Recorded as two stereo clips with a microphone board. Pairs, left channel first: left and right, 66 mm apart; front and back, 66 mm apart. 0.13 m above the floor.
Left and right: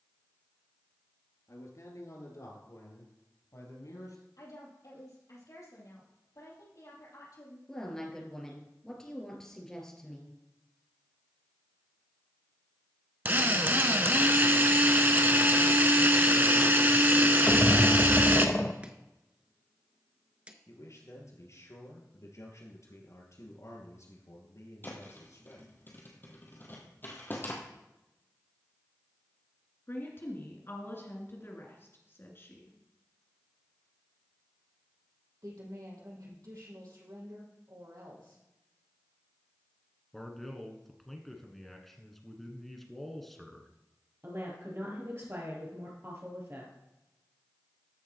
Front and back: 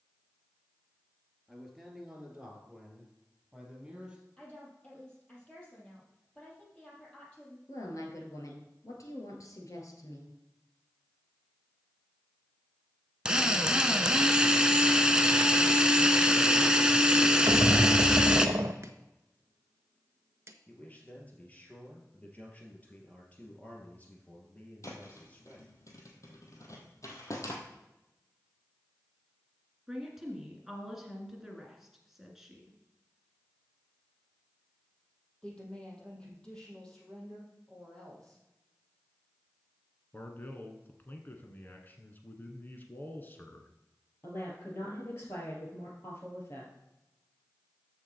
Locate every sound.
1.5 s a man speaking: 90° left, 2 m; by 4.2 s 105° left, 3.5 m
4.4 s a woman speaking: 70° left, 4.5 m
7.7 s a woman speaking: 10° left, 2 m
13.2 s a drill: 115° right, 0.7 m
17.5 s a squeak: 155° left, 0.7 m
18.8 s chopping: 150° right, 0.7 m
20.7 s a man speaking: 65° left, 2.5 m
24.8 s a thud: 35° left, 1.9 m
29.9 s a woman speaking: 100° left, 1.9 m
35.4 s a woman speaking: 75° right, 3.5 m
40.1 s a man speaking: 5° left, 1.3 m
44.2 s a woman speaking: 45° right, 2.5 m